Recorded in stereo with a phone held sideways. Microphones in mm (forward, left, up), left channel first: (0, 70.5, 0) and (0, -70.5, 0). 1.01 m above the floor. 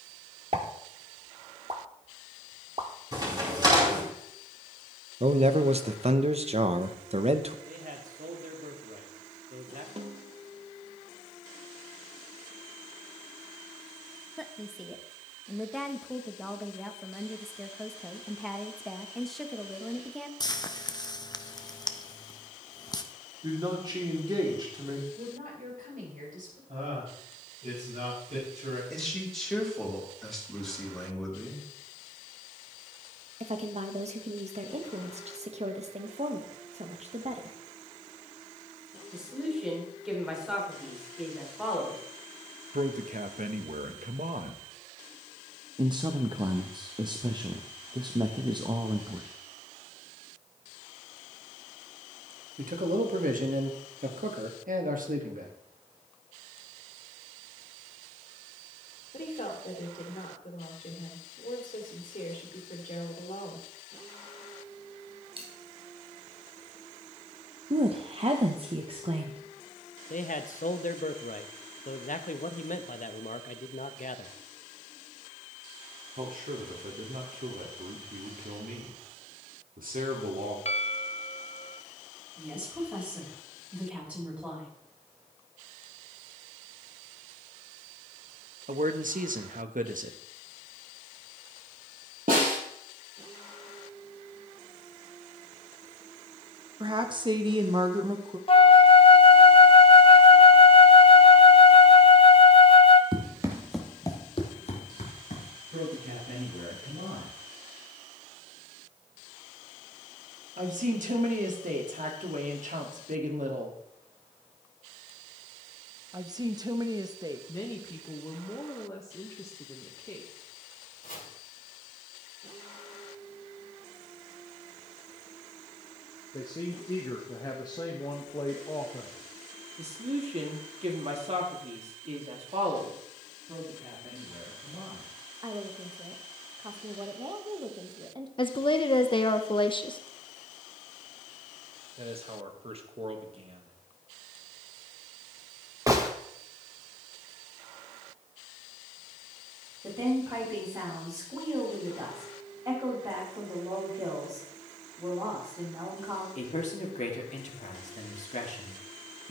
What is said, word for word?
Oh, never was the thunder's jar, the red... They had sold their birthright. So exactly. Let me see it. And with that, he pulled the doll baby out from under the scarecrow's coat and patted its back and shook it a little, and it began... You're not she engaged to me? Would not your coming here display? Ah, it's not picturesque. Is she cheerful? Asked Lucy languidly. If I can buy those who can use their influence to secure this thing for me, so much the better. The solution given by Socrates is as follows. Throw the cap anywhere and come on. In southern climates, especially, this method is all important. We took a little provision in the cooker and our sleeping bag. But he felt that it did not belong to him. Words so sincere should be for Gerald alone. Good heavens, he exclaimed. They had sold their birthright, though exactly what he meant by that remark I did not gather. Felt sure that if I did not kill that brute, he would kill me. The Sarah of the law. Yes, Professor, the captain replied. A word in season, how good is it? Perhaps Sadie and Margaret McQueen. Throw the cap anywhere, come on. I've seen too many estates hacked away in chunks, big and little. I've seen too many estates. Many people were more or less interested in the case. They seemed eager to have the same one played often. The solution given by Socrates is as follows. Throw the cap anywhere, come on. I will look into it. Cost me what it may, I will look into it. And as belated as they are fallacious. That is how our first quarrel began. The thin piping sounds squealed in the dust, echoed back from the low hills, were lost in melancholy. A person of greater enterprise than discretion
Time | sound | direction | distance
0.5 | a pop | 45° right (ahead or behind) | 1.1 m
3.1 | a crack | 30° right (ahead or behind) | 4.5 m
5.2 | a man speaking | 50° right (ahead or behind) | 0.7 m
7.7 | a man speaking | 70° right (ahead or behind) | 1.7 m
10.0 | a snare drum | 45° right (ahead or behind) | 1.0 m
14.4 | a woman speaking | centre (ahead or behind) | 0.9 m
20.4 | frying | 30° left (ahead or behind) | 0.6 m
23.4 | a man speaking | 30° right (ahead or behind) | 2.5 m
25.1 | a woman speaking | 75° right (ahead or behind) | 6.5 m
26.7 | a man speaking | 55° right (ahead or behind) | 6 m
28.9 | a man speaking | 5° left (ahead or behind) | 3 m
33.4 | a woman speaking | 50° right (ahead or behind) | 1.2 m
39.1 | a man speaking | 5° right (ahead or behind) | 3 m
42.7 | a man speaking | 65° right (ahead or behind) | 0.9 m
45.8 | a man speaking | 30° right (ahead or behind) | 0.7 m
52.6 | a man speaking | 75° right (ahead or behind) | 1.6 m
59.1 | a woman speaking | 65° left (ahead or behind) | 2.5 m
65.4 | a dropped coin | 40° right (ahead or behind) | 2.5 m
67.7 | a woman speaking | 45° right (ahead or behind) | 0.8 m
70.1 | a man speaking | 65° left (ahead or behind) | 0.8 m
76.2 | a man speaking | 85° right | 1.8 m
80.7 | a bell | 50° left (ahead or behind) | 0.6 m
82.4 | a woman speaking | 10° right (ahead or behind) | 5 m
88.7 | a man speaking | 70° right (ahead or behind) | 0.9 m
92.3 | a snare drum | 80° right | 5 m
96.8 | a woman speaking | 35° right (ahead or behind) | 1.1 m
98.5 | a flute | 40° left (ahead or behind) | 0.5 m
103.1 | running footsteps | 35° right (ahead or behind) | 1.3 m
105.7 | a man speaking | 90° right | 5.5 m
110.6 | a woman speaking | 65° right (ahead or behind) | 1.8 m
116.1 | a woman speaking | 30° right (ahead or behind) | 0.7 m
117.5 | a woman speaking | 20° left (ahead or behind) | 1.2 m
121.0 | chopping | 75° left (ahead or behind) | 2 m
126.3 | a man speaking | 30° left (ahead or behind) | 1.0 m
129.8 | a man speaking | 50° right (ahead or behind) | 2 m
133.5 | a man speaking | 25° right (ahead or behind) | 2.5 m
135.4 | a woman speaking | 30° right (ahead or behind) | 1.2 m
138.4 | a woman speaking | 35° left (ahead or behind) | 0.7 m
142.0 | a man speaking | 45° right (ahead or behind) | 1.4 m
145.9 | a gunshot | 25° right (ahead or behind) | 1.1 m
149.8 | a woman speaking | 25° right (ahead or behind) | 5.5 m
156.3 | a man speaking | 55° left (ahead or behind) | 2 m